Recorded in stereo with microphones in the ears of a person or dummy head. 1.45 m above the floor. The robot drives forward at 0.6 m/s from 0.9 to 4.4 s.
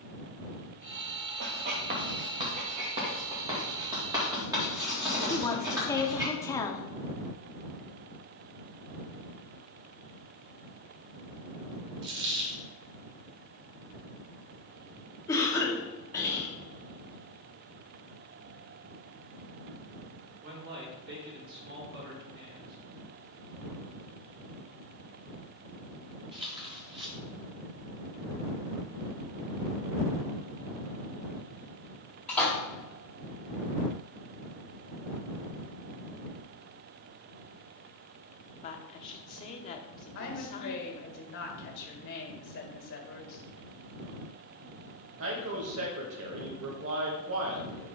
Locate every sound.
1.4 s writing: 60° right (ahead or behind), 1.2 m; by 6.3 s 25° right (ahead or behind), 2.5 m
5.3 s a woman speaking: 15° left (ahead or behind), 0.8 m
12.0 s a dropped coin: 55° right (ahead or behind), 1.3 m
15.3 s a cough: 10° left (ahead or behind), 1.7 m
20.4 s a man speaking: 60° right (ahead or behind), 1.9 m
26.3 s tearing paper: 30° right (ahead or behind), 1.3 m
32.3 s a splash: centre (ahead or behind), 2 m
38.6 s a woman speaking: 35° left (ahead or behind), 0.8 m
40.1 s a woman speaking: 60° left (ahead or behind), 1.7 m
45.2 s a man speaking: 75° right (ahead or behind), 1.2 m